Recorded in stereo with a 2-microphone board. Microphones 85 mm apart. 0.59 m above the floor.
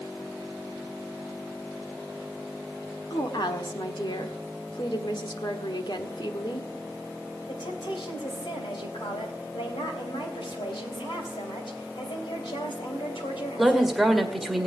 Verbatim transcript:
Oh, Alice, my dear, pleaded Missus Gregory again feebly. The temptation to sin, as you call it, lay not in my persuasions half so much as in your jealous anger toward your husband. Love has grown up between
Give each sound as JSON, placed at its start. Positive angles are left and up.
{"t": 3.1, "sound": "a woman speaking", "side_deg": 55, "distance_m": 1.4}
{"t": 7.5, "sound": "a woman speaking", "side_deg": 70, "distance_m": 3.0}
{"t": 13.6, "sound": "a woman speaking", "side_deg": 0, "distance_m": 1.8}